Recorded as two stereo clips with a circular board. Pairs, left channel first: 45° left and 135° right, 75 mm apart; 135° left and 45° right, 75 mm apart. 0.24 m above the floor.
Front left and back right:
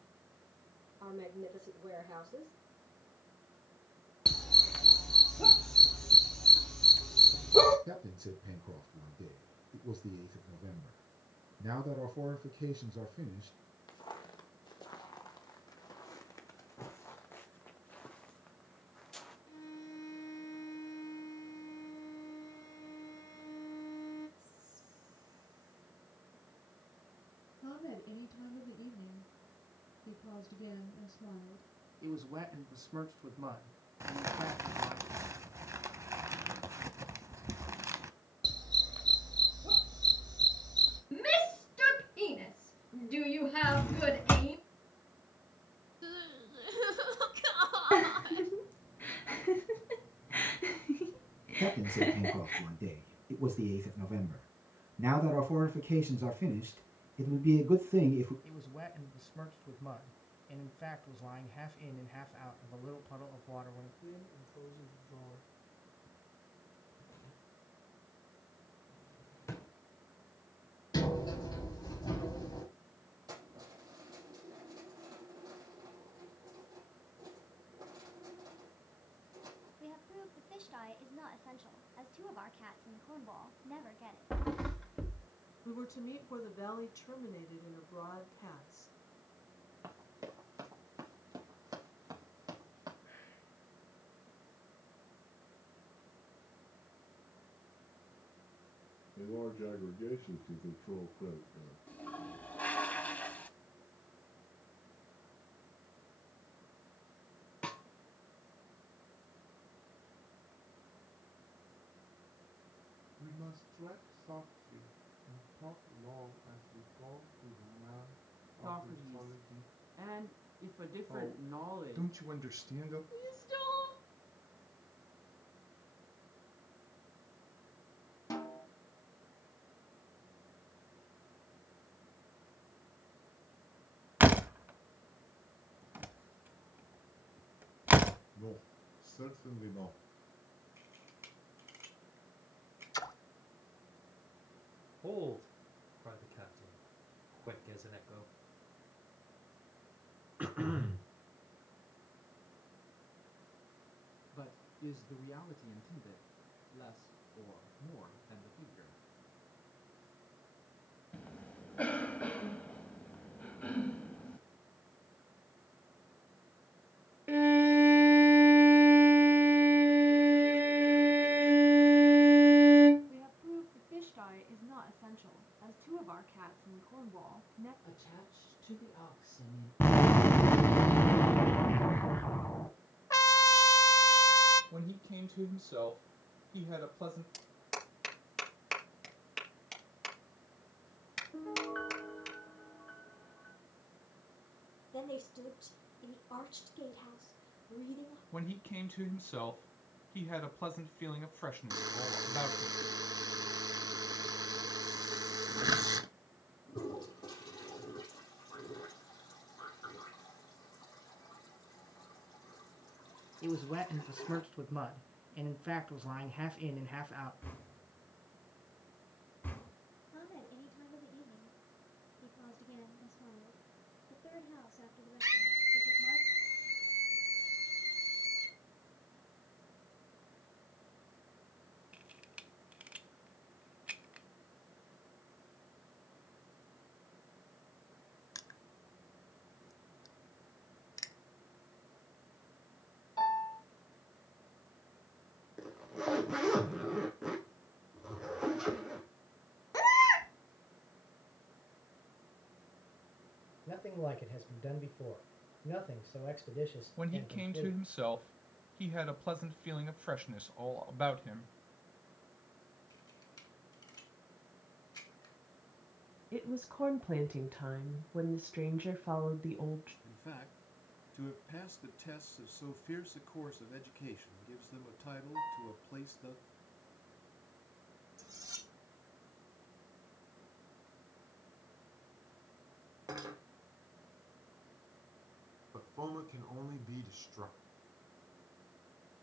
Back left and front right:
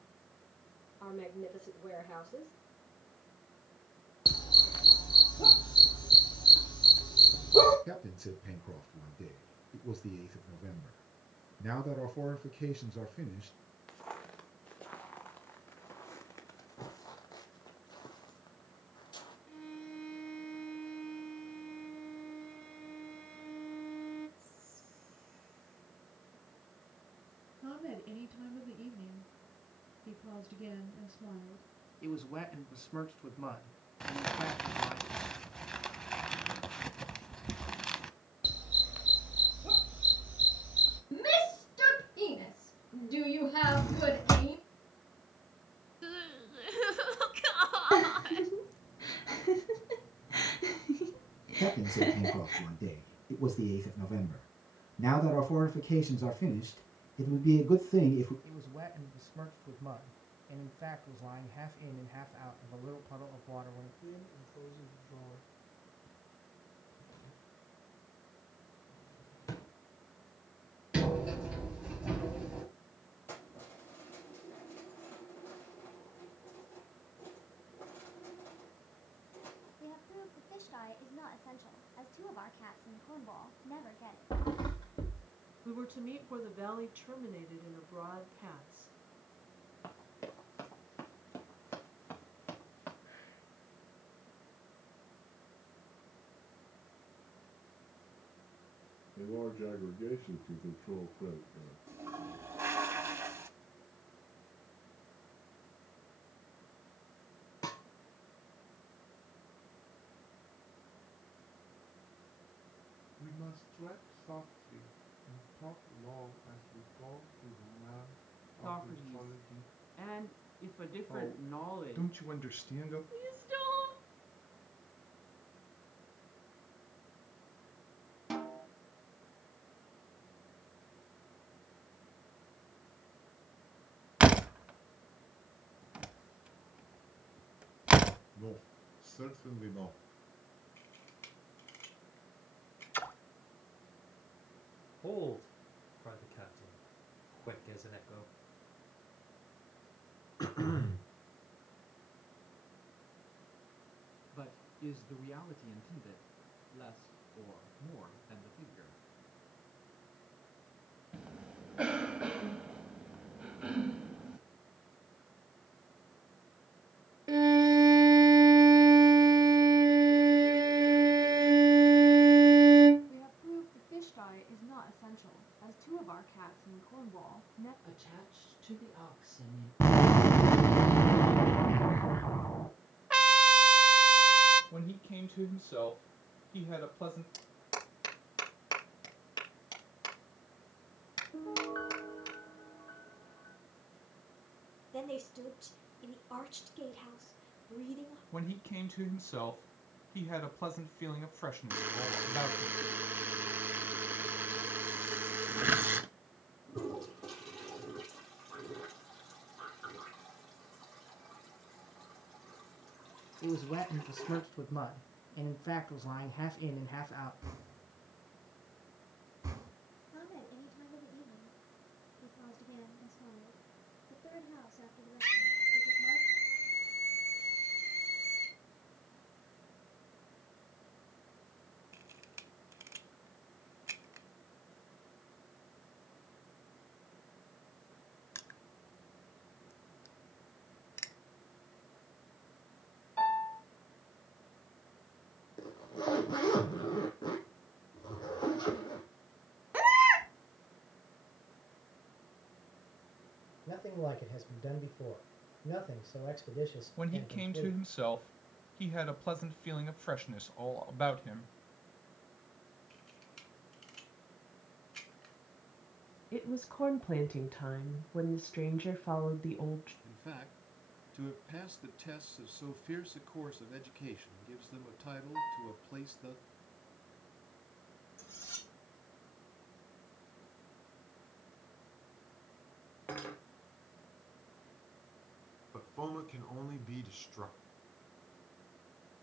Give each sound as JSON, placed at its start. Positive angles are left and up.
{"t": 1.0, "sound": "a woman speaking", "azimuth_deg": -150, "distance_m": 6.5}
{"t": 4.2, "sound": "a dog barking", "azimuth_deg": 125, "distance_m": 2.0}
{"t": 7.9, "sound": "a man speaking", "azimuth_deg": -130, "distance_m": 4.0}
{"t": 13.9, "sound": "footsteps", "azimuth_deg": 55, "distance_m": 2.5}
{"t": 19.5, "sound": "a violin", "azimuth_deg": 60, "distance_m": 1.5}
{"t": 24.4, "sound": "whispering", "azimuth_deg": -145, "distance_m": 4.5}
{"t": 27.6, "sound": "a woman speaking", "azimuth_deg": 30, "distance_m": 5.5}
{"t": 32.0, "sound": "a man speaking", "azimuth_deg": -150, "distance_m": 2.5}
{"t": 34.0, "sound": "crumpling", "azimuth_deg": -145, "distance_m": 0.7}
{"t": 38.4, "sound": "a dog barking", "azimuth_deg": -115, "distance_m": 1.7}
{"t": 41.1, "sound": "a shout", "azimuth_deg": 120, "distance_m": 3.5}
{"t": 43.6, "sound": "a drawer", "azimuth_deg": 100, "distance_m": 1.6}
{"t": 46.0, "sound": "crying", "azimuth_deg": -120, "distance_m": 0.9}
{"t": 47.9, "sound": "a giggle", "azimuth_deg": 110, "distance_m": 1.7}
{"t": 51.6, "sound": "a man speaking", "azimuth_deg": 170, "distance_m": 6.0}
{"t": 58.4, "sound": "a man speaking", "azimuth_deg": -35, "distance_m": 1.3}
{"t": 64.0, "sound": "a drawer", "azimuth_deg": 95, "distance_m": 2.0}
{"t": 70.9, "sound": "a sliding door", "azimuth_deg": 30, "distance_m": 4.5}
{"t": 73.3, "sound": "keys jangling", "azimuth_deg": -165, "distance_m": 5.5}
{"t": 79.8, "sound": "a woman speaking", "azimuth_deg": 155, "distance_m": 1.7}
{"t": 84.3, "sound": "a thud", "azimuth_deg": 130, "distance_m": 3.5}
{"t": 85.7, "sound": "a woman speaking", "azimuth_deg": 20, "distance_m": 2.0}
{"t": 89.8, "sound": "running footsteps", "azimuth_deg": -175, "distance_m": 5.0}
{"t": 93.0, "sound": "whispering", "azimuth_deg": 95, "distance_m": 2.5}
{"t": 99.2, "sound": "a man speaking", "azimuth_deg": 80, "distance_m": 5.0}
{"t": 101.9, "sound": "a toilet flushing", "azimuth_deg": -10, "distance_m": 0.7}
{"t": 107.6, "sound": "a snare drum", "azimuth_deg": 120, "distance_m": 1.4}
{"t": 113.2, "sound": "a man speaking", "azimuth_deg": -150, "distance_m": 5.0}
{"t": 118.6, "sound": "a man speaking", "azimuth_deg": -160, "distance_m": 2.5}
{"t": 121.1, "sound": "a man speaking", "azimuth_deg": -165, "distance_m": 2.5}
{"t": 123.1, "sound": "crying", "azimuth_deg": 20, "distance_m": 0.8}
{"t": 128.3, "sound": "a snare drum", "azimuth_deg": 45, "distance_m": 2.5}
{"t": 134.2, "sound": "a door slam", "azimuth_deg": -105, "distance_m": 0.9}
{"t": 138.3, "sound": "a man speaking", "azimuth_deg": 55, "distance_m": 3.0}
{"t": 140.8, "sound": "a camera shutter", "azimuth_deg": -175, "distance_m": 2.0}
{"t": 142.9, "sound": "a splash", "azimuth_deg": 75, "distance_m": 0.5}
{"t": 145.0, "sound": "a man speaking", "azimuth_deg": -175, "distance_m": 4.5}
{"t": 150.4, "sound": "throat clearing", "azimuth_deg": 160, "distance_m": 3.0}
{"t": 154.3, "sound": "a man speaking", "azimuth_deg": 70, "distance_m": 3.0}
{"t": 161.1, "sound": "a cough", "azimuth_deg": 10, "distance_m": 1.0}
{"t": 167.3, "sound": "a violin", "azimuth_deg": -75, "distance_m": 0.9}
{"t": 173.1, "sound": "a woman speaking", "azimuth_deg": 170, "distance_m": 2.5}
{"t": 177.8, "sound": "a woman speaking", "azimuth_deg": 35, "distance_m": 3.0}
{"t": 179.8, "sound": "an explosion", "azimuth_deg": 95, "distance_m": 1.1}
{"t": 183.1, "sound": "a trumpet", "azimuth_deg": 30, "distance_m": 0.6}
{"t": 184.7, "sound": "a man speaking", "azimuth_deg": -165, "distance_m": 6.5}
{"t": 187.3, "sound": "a clap", "azimuth_deg": 130, "distance_m": 3.5}
{"t": 191.3, "sound": "a piano", "azimuth_deg": 120, "distance_m": 1.9}
{"t": 194.9, "sound": "a woman speaking", "azimuth_deg": 45, "distance_m": 5.5}
{"t": 198.3, "sound": "a man speaking", "azimuth_deg": 95, "distance_m": 2.0}
{"t": 201.7, "sound": "a buzzer", "azimuth_deg": -105, "distance_m": 0.6}
{"t": 206.7, "sound": "a toilet flushing", "azimuth_deg": 50, "distance_m": 6.0}
{"t": 213.4, "sound": "a man speaking", "azimuth_deg": 150, "distance_m": 2.5}
{"t": 217.4, "sound": "knocking", "azimuth_deg": -15, "distance_m": 1.2}
{"t": 220.1, "sound": "a woman speaking", "azimuth_deg": 95, "distance_m": 4.0}
{"t": 225.2, "sound": "a scream", "azimuth_deg": -175, "distance_m": 8.0}
{"t": 231.9, "sound": "a camera shutter", "azimuth_deg": -70, "distance_m": 0.6}
{"t": 238.3, "sound": "crushing", "azimuth_deg": 85, "distance_m": 0.5}
{"t": 243.2, "sound": "a piano", "azimuth_deg": 70, "distance_m": 7.0}
{"t": 245.6, "sound": "a zipper", "azimuth_deg": 145, "distance_m": 2.5}
{"t": 249.7, "sound": "a baby crying", "azimuth_deg": 20, "distance_m": 1.6}
{"t": 253.7, "sound": "a man speaking", "azimuth_deg": 105, "distance_m": 4.5}
{"t": 257.0, "sound": "a man speaking", "azimuth_deg": -175, "distance_m": 1.1}
{"t": 262.9, "sound": "a camera shutter", "azimuth_deg": 55, "distance_m": 3.0}
{"t": 266.3, "sound": "a woman speaking", "azimuth_deg": -175, "distance_m": 1.1}
{"t": 270.0, "sound": "a man speaking", "azimuth_deg": 15, "distance_m": 1.3}
{"t": 275.4, "sound": "a piano", "azimuth_deg": -140, "distance_m": 4.0}
{"t": 278.2, "sound": "cutlery clinking", "azimuth_deg": -165, "distance_m": 7.5}
{"t": 283.1, "sound": "cutlery clinking", "azimuth_deg": -160, "distance_m": 3.0}
{"t": 285.7, "sound": "a man speaking", "azimuth_deg": -135, "distance_m": 2.5}